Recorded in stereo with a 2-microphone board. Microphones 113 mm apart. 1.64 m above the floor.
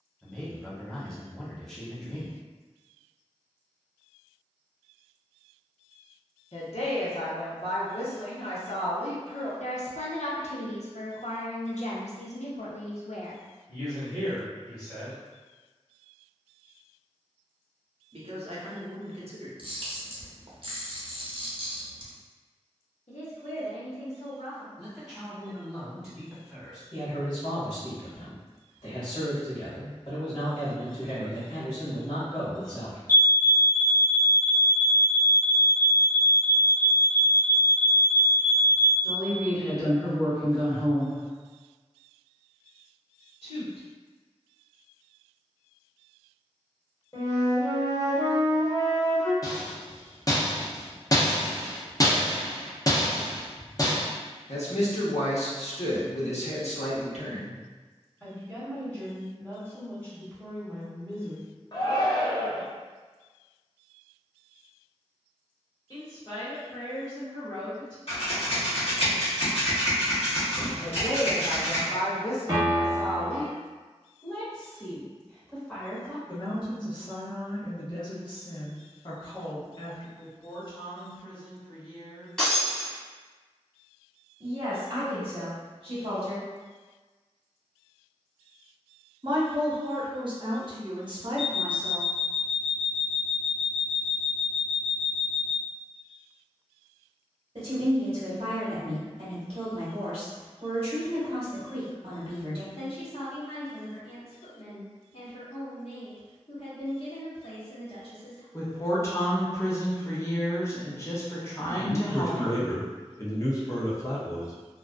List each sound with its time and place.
0.2 s a man speaking: 5° left (ahead or behind), 0.8 m
6.5 s a woman speaking: 60° left (ahead or behind), 0.7 m
9.6 s a woman speaking: 85° left, 0.6 m
13.7 s a man speaking: 30° left (ahead or behind), 1.0 m
18.1 s a man speaking: 60° right (ahead or behind), 0.6 m
19.6 s a camera shutter: 50° right (ahead or behind), 0.6 m
23.1 s a woman speaking: 85° left, 0.9 m
24.8 s a man speaking: 5° right (ahead or behind), 1.3 m
26.9 s a man speaking: 50° left (ahead or behind), 1.1 m
33.1 s a fire alarm: 25° left (ahead or behind), 0.6 m
39.0 s a woman speaking: 5° right (ahead or behind), 1.1 m
43.4 s a woman speaking: 60° left (ahead or behind), 1.4 m
47.1 s a flute: 30° left (ahead or behind), 1.0 m
49.4 s a rattle: 30° left (ahead or behind), 0.5 m
54.5 s a man speaking: 75° left (ahead or behind), 0.8 m
58.2 s a woman speaking: 15° left (ahead or behind), 1.2 m
61.7 s a shout: 40° left (ahead or behind), 0.6 m
65.9 s a woman speaking: 40° left (ahead or behind), 0.7 m
68.1 s scissors: 60° left (ahead or behind), 0.9 m
70.8 s a woman speaking: 65° left (ahead or behind), 1.5 m
72.5 s a piano: 25° right (ahead or behind), 1.3 m
74.2 s a woman speaking: 10° left (ahead or behind), 1.1 m
76.3 s a woman speaking: 40° left (ahead or behind), 1.1 m
80.2 s a woman speaking: 40° left (ahead or behind), 1.2 m
82.4 s breaking glass: 5° left (ahead or behind), 1.2 m
84.4 s a woman speaking: 50° right (ahead or behind), 0.8 m
89.2 s a woman speaking: 45° right (ahead or behind), 0.7 m
91.4 s an alarm clock: 50° left (ahead or behind), 1.8 m
97.5 s a woman speaking: 50° right (ahead or behind), 0.9 m
102.8 s a woman speaking: 55° left (ahead or behind), 1.0 m
108.5 s a woman speaking: 25° left (ahead or behind), 0.7 m
111.8 s a man speaking: 30° left (ahead or behind), 0.6 m